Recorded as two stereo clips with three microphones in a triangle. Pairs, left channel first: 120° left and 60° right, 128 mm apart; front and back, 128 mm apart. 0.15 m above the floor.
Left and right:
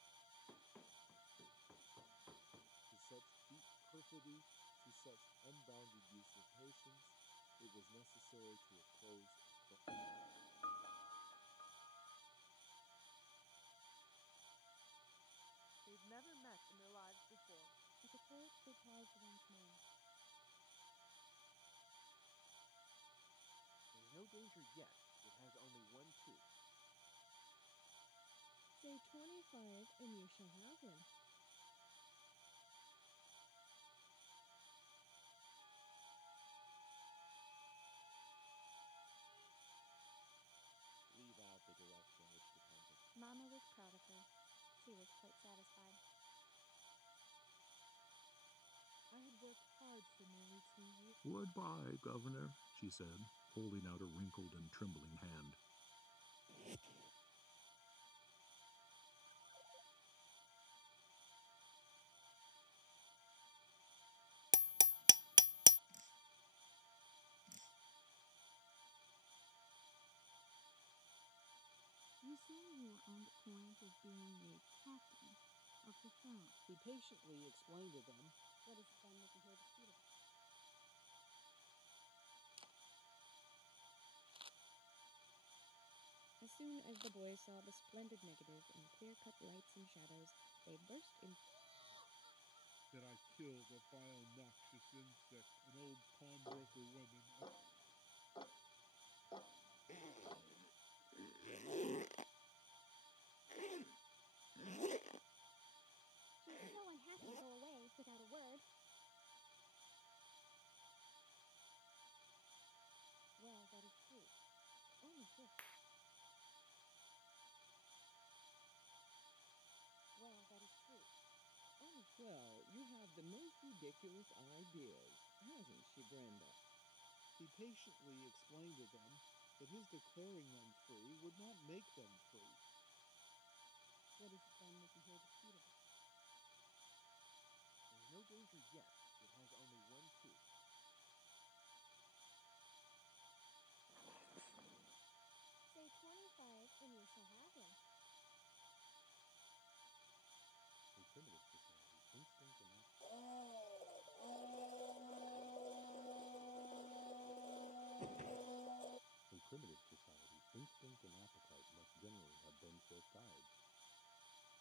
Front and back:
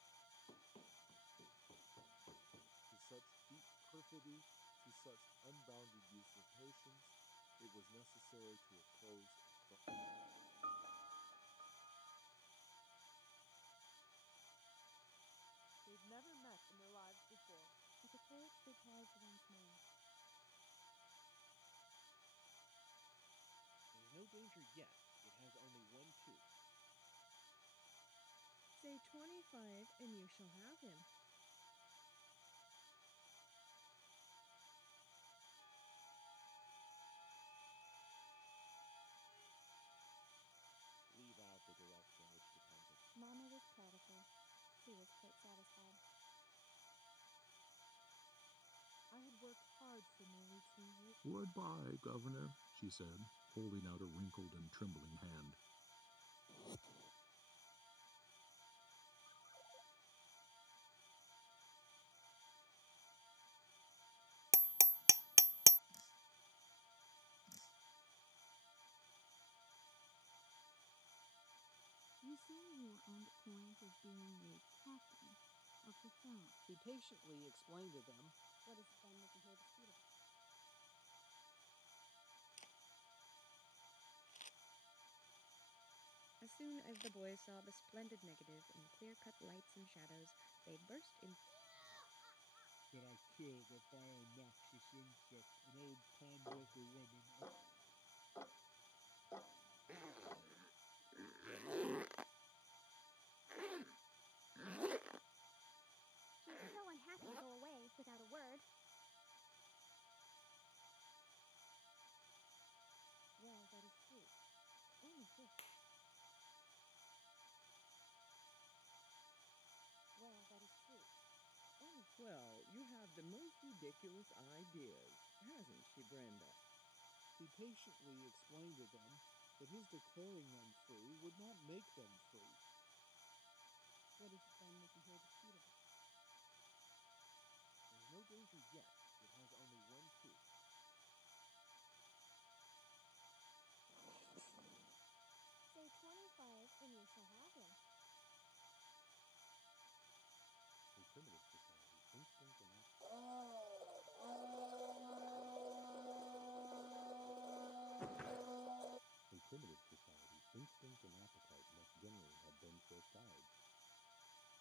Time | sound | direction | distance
0.5 | running footsteps | 45° left | ?
2.9 | a man speaking | 85° left | ?
9.9 | a piano | 155° left | ?
15.9 | a woman speaking | 55° left | ?
18.0 | a woman speaking | 20° right | ?
23.9 | a man speaking | straight behind | ?
28.8 | a woman speaking | 90° left | ?
35.6 | a flute | 25° right | ?
41.1 | a man speaking | 30° right | ?
43.1 | a woman speaking | 145° right | ?
49.1 | a woman speaking | 50° right | ?
51.2 | a man speaking | 165° left | ?
56.5 | a whoosh | 55° right | ?
59.3 | a ringtone | 45° right | ?
64.5 | hammering | 115° right | ?
65.9 | dripping | 60° right | ?
72.2 | a woman speaking | 30° right | ?
76.7 | a man speaking | 95° right | ?
78.7 | a woman speaking | 110° right | ?
82.6 | a camera shutter | 15° right | ?
86.4 | a woman speaking | 80° right | ?
91.5 | laughter | 100° right | ?
92.9 | a man speaking | 15° left | ?
96.5 | ticking | 70° left | ?
99.9 | a zipper | 100° left | ?
106.4 | a woman speaking | 100° right | ?
113.4 | a woman speaking | 10° right | ?
115.6 | a clap | 40° left | ?
120.2 | a woman speaking | 150° left | ?
122.2 | a woman speaking | 75° right | ?
127.4 | a man speaking | 140° left | ?
134.2 | a woman speaking | 160° left | ?
137.9 | a man speaking | 60° left | ?
143.9 | a sneeze | 135° right | ?
145.7 | a woman speaking | 140° left | ?
151.0 | a man speaking | 50° right | ?
153.0 | a blender | 125° left | ?
158.0 | a whoosh | 80° right | ?
159.3 | a man speaking | straight behind | ?